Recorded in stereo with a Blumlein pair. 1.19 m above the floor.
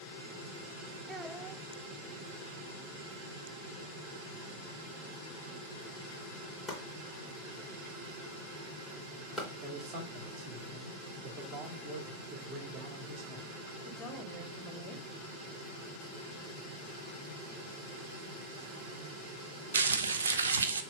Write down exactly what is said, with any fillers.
There was something that's moving, but the long word would bring down on his head. It's only there for the way.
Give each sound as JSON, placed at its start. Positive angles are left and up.
{"t": 1.1, "sound": "a child speaking", "azimuth_deg": -10, "distance_m": 0.8}
{"t": 6.7, "sound": "chopping", "azimuth_deg": 10, "distance_m": 3.0}
{"t": 9.6, "sound": "a man speaking", "azimuth_deg": -30, "distance_m": 2.5}
{"t": 13.8, "sound": "a woman speaking", "azimuth_deg": 10, "distance_m": 3.0}
{"t": 19.7, "sound": "crumpling", "azimuth_deg": -65, "distance_m": 0.7}